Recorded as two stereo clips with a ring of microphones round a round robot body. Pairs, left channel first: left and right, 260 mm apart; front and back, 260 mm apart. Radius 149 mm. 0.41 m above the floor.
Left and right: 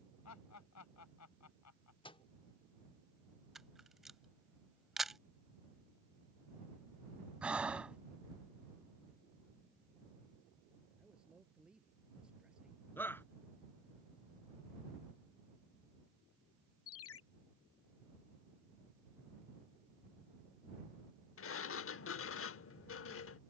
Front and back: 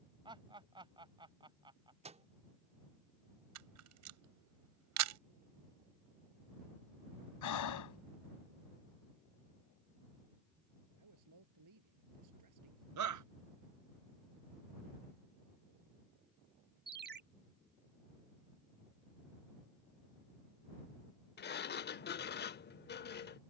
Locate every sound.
0.2 s laughter: 110° left
2.0 s a microwave: 140° left
3.5 s a camera shutter: straight behind
7.4 s breathing: 5° right
11.0 s a man speaking: 175° right
13.0 s a shout: 175° left
16.9 s a ringtone: 130° left
21.4 s a sliding door: 50° left